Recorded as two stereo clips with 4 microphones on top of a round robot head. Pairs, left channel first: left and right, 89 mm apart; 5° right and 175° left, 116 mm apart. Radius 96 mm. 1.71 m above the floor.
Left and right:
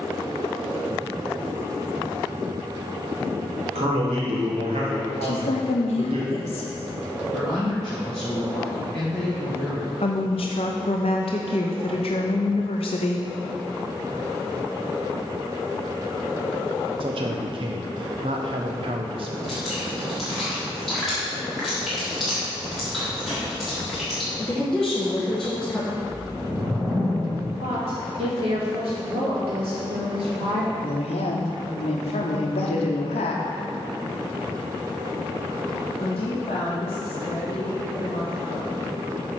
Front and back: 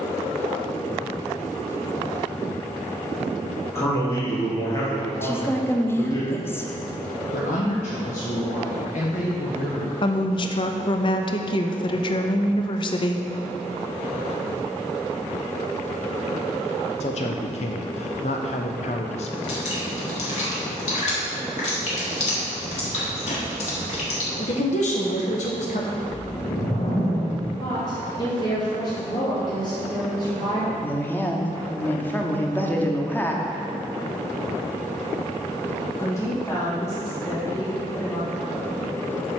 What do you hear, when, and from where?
3.8 s a man speaking: 75° right, 2 m
5.2 s a woman speaking: 65° left, 0.8 m
7.3 s a woman speaking: 5° left, 1.7 m
10.0 s a woman speaking: 40° left, 0.5 m
17.0 s a man speaking: 45° right, 0.5 m
19.4 s dripping: straight ahead, 1.6 m
24.4 s a woman speaking: 5° left, 0.9 m
26.0 s a whoosh: 15° right, 1.0 m
27.6 s a woman speaking: 65° right, 2.5 m
30.8 s a woman speaking: 70° left, 1.0 m
36.0 s a woman speaking: 65° left, 1.9 m